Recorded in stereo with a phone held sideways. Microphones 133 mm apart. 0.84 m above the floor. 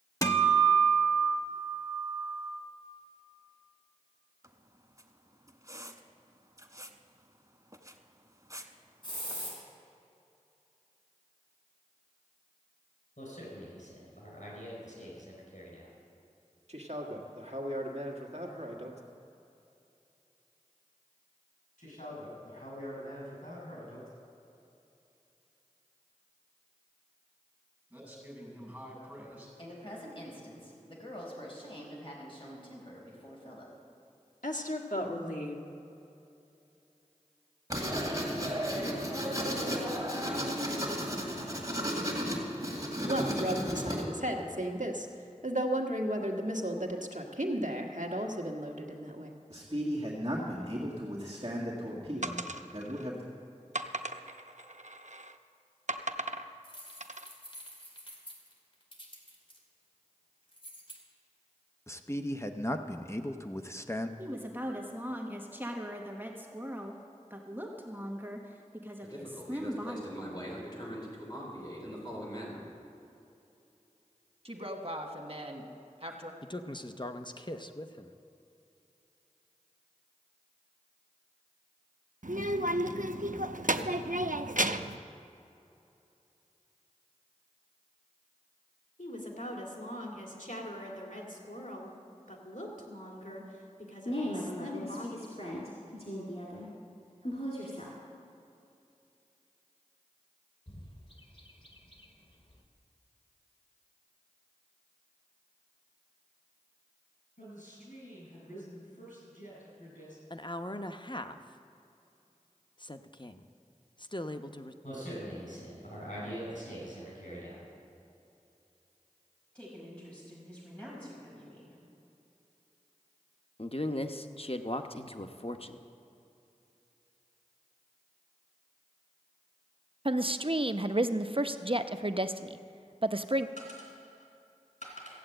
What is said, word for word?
Esther felt relieved. Blunt rubbed the side of his head, saying this, as though wondering whether the missile that had struck him there had also been loaded in that way. Speedy had not been able to withstand the torpedo that would have... Speedy had not been able to withstand... He was about as long as Chatterer the red squirrel, but looked longer because of his slim body. In my way, I determined to obviate in the following manner. She broke off, and then, after... He took Missus Darling's kiss with him. No one, because he got so grey. He was about as long as Chatterer the red squirrel, but looked longer because of his slim body. Speedy's friend, continued the other. Compose yourself. From the stream had risen the first jet of your destiny. An hour and a half, said the king, still able to... Re- Most certainly, our idea of the state is never carried out. Take an interest in his renouncing them, you mean? In doing this, she had walked into a fortune. From the stream had risen the first jet of her destiny, but the spring...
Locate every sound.
0.2 s a guitar: 25° left (ahead or behind), 0.9 m
4.4 s a squeak: 25° right (ahead or behind), 0.8 m
9.0 s a hiss: 35° left (ahead or behind), 4.5 m
13.2 s a man speaking: 75° left (ahead or behind), 4.5 m
16.7 s a man speaking: 55° right (ahead or behind), 1.7 m
21.8 s a man speaking: 85° left, 6 m
27.9 s a man speaking: 10° right (ahead or behind), 6 m
29.6 s a woman speaking: 40° left (ahead or behind), 4 m
34.4 s a woman speaking: 75° left (ahead or behind), 1.6 m
37.7 s writing: 25° right (ahead or behind), 2 m
43.1 s a woman speaking: 70° right (ahead or behind), 1.4 m
49.5 s a man speaking: 35° right (ahead or behind), 2.0 m
52.2 s a dropped coin: 65° right (ahead or behind), 0.6 m
56.6 s keys jangling: 40° left (ahead or behind), 2.5 m
61.9 s a man speaking: 20° left (ahead or behind), 0.7 m
64.2 s a woman speaking: 15° right (ahead or behind), 1.2 m
69.0 s a man speaking: 30° left (ahead or behind), 4 m
74.5 s a woman speaking: 45° right (ahead or behind), 1.4 m
76.4 s a man speaking: 35° left (ahead or behind), 0.6 m
82.2 s a child speaking: 80° right, 0.7 m
89.0 s a woman speaking: 70° left (ahead or behind), 2.5 m
94.0 s a woman speaking: 60° left (ahead or behind), 2 m
100.7 s a bird: 40° left (ahead or behind), 1.4 m
107.4 s a woman speaking: 80° left, 6.5 m
110.3 s a woman speaking: 35° left (ahead or behind), 0.6 m
114.8 s a man speaking: 85° left, 6.5 m
119.5 s a woman speaking: 10° left (ahead or behind), 5.5 m
123.6 s a man speaking: 45° left (ahead or behind), 0.7 m
130.1 s a woman speaking: 40° right (ahead or behind), 0.5 m
133.6 s a dropped coin: 65° left (ahead or behind), 3 m